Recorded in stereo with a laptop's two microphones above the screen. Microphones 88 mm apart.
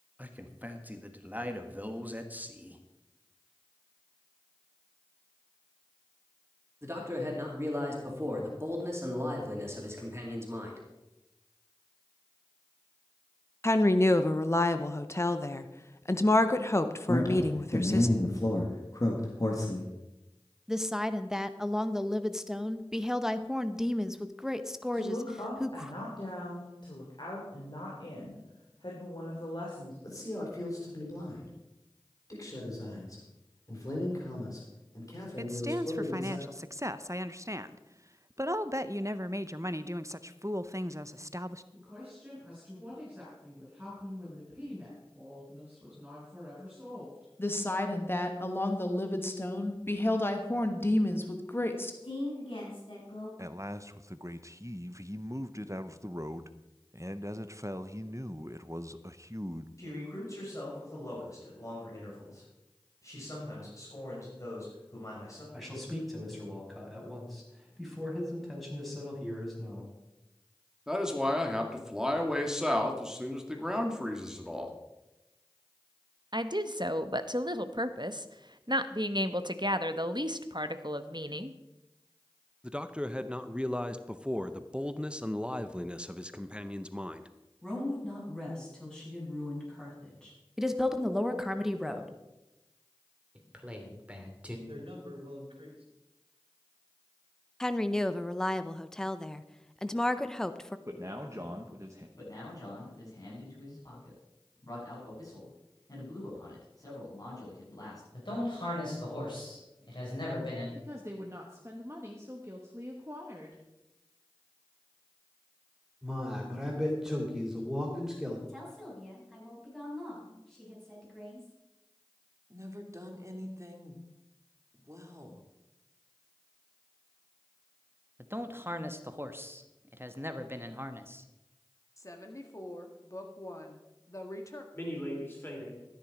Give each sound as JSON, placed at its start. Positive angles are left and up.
{"t": 0.2, "sound": "a man speaking", "side_deg": -20, "distance_m": 1.6}
{"t": 6.8, "sound": "a man speaking", "side_deg": -30, "distance_m": 2.5}
{"t": 13.6, "sound": "a woman speaking", "side_deg": 30, "distance_m": 0.7}
{"t": 17.1, "sound": "a man speaking", "side_deg": 40, "distance_m": 1.8}
{"t": 20.7, "sound": "a woman speaking", "side_deg": -5, "distance_m": 0.5}
{"t": 24.9, "sound": "a woman speaking", "side_deg": 55, "distance_m": 3.0}
{"t": 30.0, "sound": "a man speaking", "side_deg": 40, "distance_m": 4.0}
{"t": 35.4, "sound": "a woman speaking", "side_deg": -35, "distance_m": 0.6}
{"t": 41.7, "sound": "a woman speaking", "side_deg": -15, "distance_m": 6.0}
{"t": 47.4, "sound": "a woman speaking", "side_deg": 25, "distance_m": 1.1}
{"t": 52.0, "sound": "a woman speaking", "side_deg": 70, "distance_m": 7.0}
{"t": 53.4, "sound": "a man speaking", "side_deg": -35, "distance_m": 0.6}
{"t": 59.8, "sound": "a man speaking", "side_deg": 35, "distance_m": 5.5}
{"t": 65.5, "sound": "a man speaking", "side_deg": 0, "distance_m": 5.5}
{"t": 70.9, "sound": "a man speaking", "side_deg": -5, "distance_m": 2.0}
{"t": 76.3, "sound": "a woman speaking", "side_deg": -50, "distance_m": 0.8}
{"t": 82.6, "sound": "a man speaking", "side_deg": -10, "distance_m": 0.5}
{"t": 87.6, "sound": "a woman speaking", "side_deg": 10, "distance_m": 7.5}
{"t": 90.6, "sound": "a woman speaking", "side_deg": -5, "distance_m": 0.9}
{"t": 93.3, "sound": "a man speaking", "side_deg": -15, "distance_m": 3.0}
{"t": 94.7, "sound": "a man speaking", "side_deg": -75, "distance_m": 3.0}
{"t": 97.6, "sound": "a woman speaking", "side_deg": 5, "distance_m": 0.5}
{"t": 100.9, "sound": "a man speaking", "side_deg": -35, "distance_m": 0.8}
{"t": 102.2, "sound": "a man speaking", "side_deg": 40, "distance_m": 7.5}
{"t": 108.1, "sound": "a man speaking", "side_deg": 60, "distance_m": 5.0}
{"t": 110.8, "sound": "a woman speaking", "side_deg": -30, "distance_m": 1.0}
{"t": 116.0, "sound": "a man speaking", "side_deg": -5, "distance_m": 2.5}
{"t": 118.5, "sound": "a woman speaking", "side_deg": 5, "distance_m": 7.0}
{"t": 122.5, "sound": "a woman speaking", "side_deg": -30, "distance_m": 2.0}
{"t": 128.2, "sound": "a man speaking", "side_deg": -25, "distance_m": 1.1}
{"t": 132.0, "sound": "a woman speaking", "side_deg": 35, "distance_m": 1.9}
{"t": 134.7, "sound": "a man speaking", "side_deg": 25, "distance_m": 3.0}